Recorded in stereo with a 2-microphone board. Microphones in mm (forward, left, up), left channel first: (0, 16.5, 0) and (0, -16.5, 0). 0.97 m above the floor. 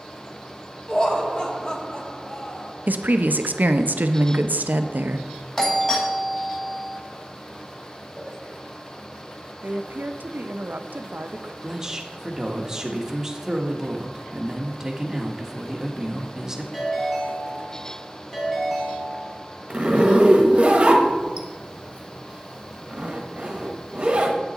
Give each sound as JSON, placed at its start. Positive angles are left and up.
{"t": 0.9, "sound": "laughter", "side_deg": 25, "distance_m": 1.7}
{"t": 2.9, "sound": "a woman speaking", "side_deg": -65, "distance_m": 0.6}
{"t": 5.6, "sound": "a doorbell", "side_deg": 15, "distance_m": 1.4}
{"t": 8.2, "sound": "a pop", "side_deg": 25, "distance_m": 2.5}
{"t": 9.6, "sound": "a woman speaking", "side_deg": -65, "distance_m": 0.6}
{"t": 11.6, "sound": "a man speaking", "side_deg": -15, "distance_m": 1.1}
{"t": 16.7, "sound": "a ringtone", "side_deg": 10, "distance_m": 3.5}
{"t": 19.7, "sound": "a zipper", "side_deg": -35, "distance_m": 1.2}